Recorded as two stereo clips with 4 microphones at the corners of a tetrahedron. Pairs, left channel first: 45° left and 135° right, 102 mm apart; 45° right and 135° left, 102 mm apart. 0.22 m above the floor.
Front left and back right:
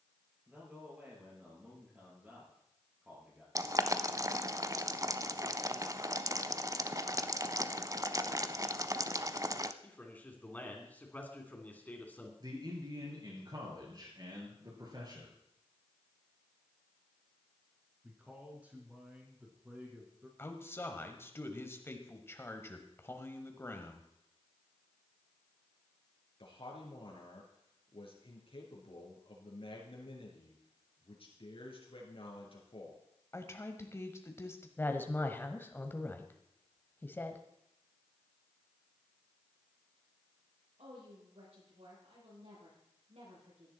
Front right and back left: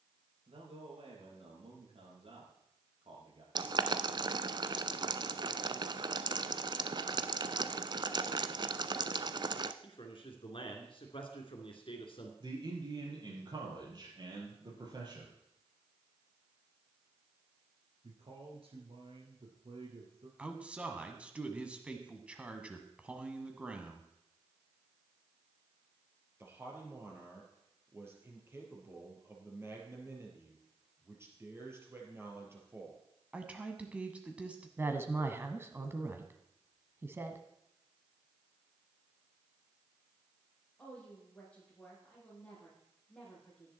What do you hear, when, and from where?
0.5 s a man speaking: 150° left, 6.5 m
3.5 s boiling: 170° left, 0.6 m
9.8 s a man speaking: 25° right, 2.5 m
12.4 s a man speaking: 175° left, 5.5 m
18.0 s a man speaking: 150° left, 3.5 m
20.4 s a man speaking: 75° left, 1.5 m
26.4 s a man speaking: 70° left, 4 m
33.3 s a woman speaking: 75° left, 1.2 m
34.8 s a woman speaking: 95° left, 1.2 m
40.8 s a woman speaking: 125° right, 9 m